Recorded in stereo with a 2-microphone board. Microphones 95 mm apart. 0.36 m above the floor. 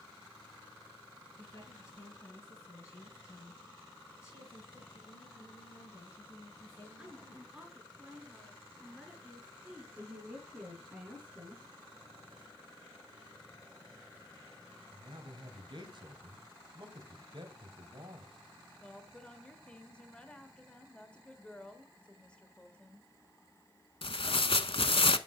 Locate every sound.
1.4 s a woman speaking: 30° left (ahead or behind), 8.5 m
7.0 s a woman speaking: 10° right (ahead or behind), 4.5 m
10.0 s a woman speaking: 5° right (ahead or behind), 4 m
14.9 s a man speaking: 55° right (ahead or behind), 2 m
18.8 s a woman speaking: 10° left (ahead or behind), 1.4 m
24.0 s tearing paper: 70° left (ahead or behind), 0.7 m